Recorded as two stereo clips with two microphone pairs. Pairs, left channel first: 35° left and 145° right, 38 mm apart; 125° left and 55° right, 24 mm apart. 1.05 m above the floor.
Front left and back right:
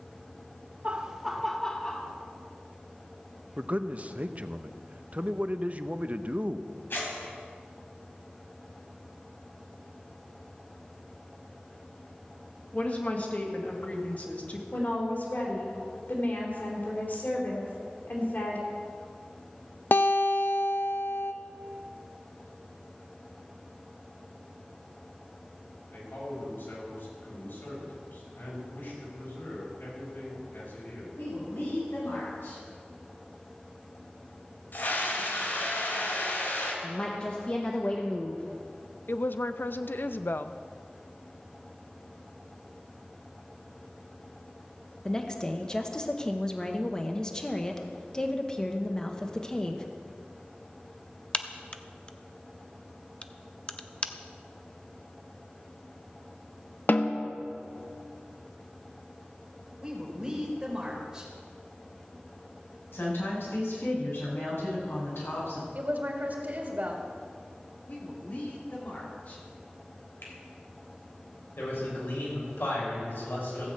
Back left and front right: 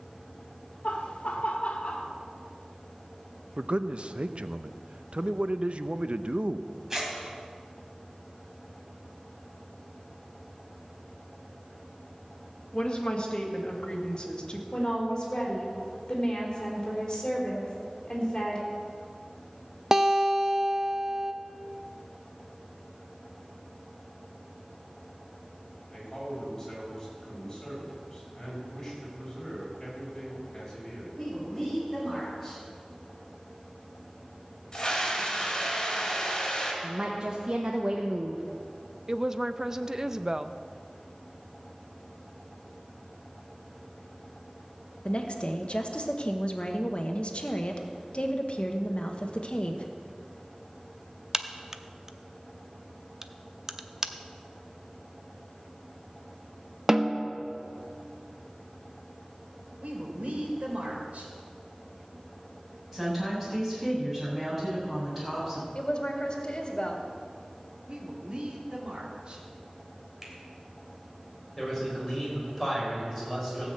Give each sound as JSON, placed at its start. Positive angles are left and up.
{"t": 0.8, "sound": "laughter", "azimuth_deg": 160, "distance_m": 0.8}
{"t": 3.6, "sound": "a man speaking", "azimuth_deg": -90, "distance_m": 0.6}
{"t": 6.9, "sound": "tearing paper", "azimuth_deg": 20, "distance_m": 3.5}
{"t": 12.7, "sound": "a woman speaking", "azimuth_deg": 80, "distance_m": 1.9}
{"t": 14.7, "sound": "a woman speaking", "azimuth_deg": 70, "distance_m": 4.0}
{"t": 19.9, "sound": "a guitar", "azimuth_deg": 15, "distance_m": 0.7}
{"t": 25.9, "sound": "a man speaking", "azimuth_deg": 55, "distance_m": 5.5}
{"t": 31.2, "sound": "a woman speaking", "azimuth_deg": 35, "distance_m": 5.0}
{"t": 34.7, "sound": "a scream", "azimuth_deg": 65, "distance_m": 4.5}
{"t": 36.8, "sound": "a woman speaking", "azimuth_deg": -15, "distance_m": 0.9}
{"t": 39.1, "sound": "a woman speaking", "azimuth_deg": 15, "distance_m": 0.6}
{"t": 45.0, "sound": "a woman speaking", "azimuth_deg": 105, "distance_m": 1.1}
{"t": 51.3, "sound": "a crack", "azimuth_deg": -5, "distance_m": 0.6}
{"t": 56.9, "sound": "a snare drum", "azimuth_deg": 15, "distance_m": 0.9}
{"t": 59.8, "sound": "a woman speaking", "azimuth_deg": -65, "distance_m": 4.0}
{"t": 62.9, "sound": "a woman speaking", "azimuth_deg": 30, "distance_m": 6.0}
{"t": 65.8, "sound": "a woman speaking", "azimuth_deg": 180, "distance_m": 1.9}
{"t": 67.9, "sound": "a woman speaking", "azimuth_deg": -5, "distance_m": 3.0}
{"t": 70.2, "sound": "a finger snap", "azimuth_deg": 25, "distance_m": 3.5}
{"t": 71.6, "sound": "a man speaking", "azimuth_deg": 40, "distance_m": 6.0}